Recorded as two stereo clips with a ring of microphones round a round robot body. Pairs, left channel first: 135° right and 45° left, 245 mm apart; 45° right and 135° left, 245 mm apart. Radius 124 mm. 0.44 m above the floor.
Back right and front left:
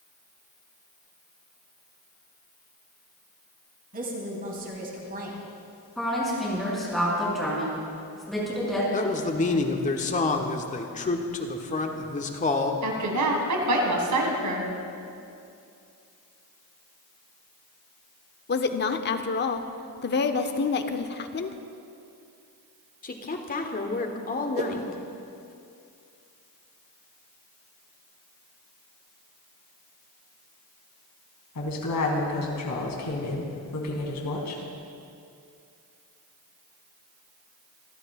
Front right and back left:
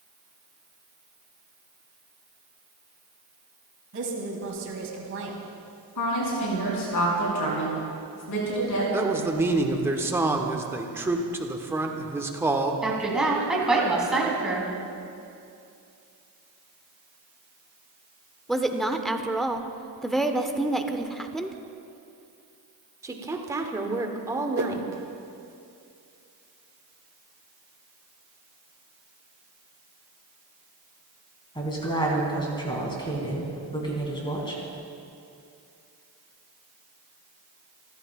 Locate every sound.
3.9 s a woman speaking: 100° left, 3.5 m
6.0 s a woman speaking: 45° right, 5.5 m
8.9 s a man speaking: 155° right, 1.3 m
12.8 s a woman speaking: 50° left, 3.5 m
18.5 s a woman speaking: 135° right, 0.9 m
23.0 s a woman speaking: 155° right, 1.5 m
24.6 s a whoosh: 100° left, 1.2 m
31.6 s a woman speaking: 115° right, 3.5 m